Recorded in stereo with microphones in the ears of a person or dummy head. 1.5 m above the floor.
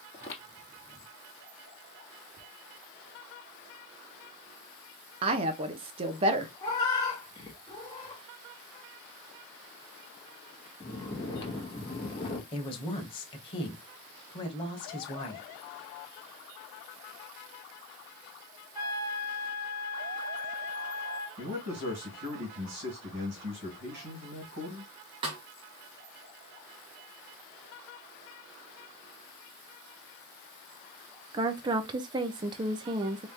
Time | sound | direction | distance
0.1 | footsteps | 15° left (ahead or behind) | 1.5 m
2.4 | whispering | 60° right (ahead or behind) | 0.6 m
5.2 | a woman speaking | 30° right (ahead or behind) | 0.6 m
6.6 | a cat meowing | 20° left (ahead or behind) | 0.9 m
10.8 | snoring | 25° left (ahead or behind) | 0.9 m
12.5 | a woman speaking | 25° left (ahead or behind) | 1.1 m
18.8 | a trumpet | 20° right (ahead or behind) | 1.9 m
21.4 | a man speaking | 50° right (ahead or behind) | 1.8 m
25.2 | a snare drum | 30° right (ahead or behind) | 0.8 m
31.3 | a woman speaking | 25° right (ahead or behind) | 0.5 m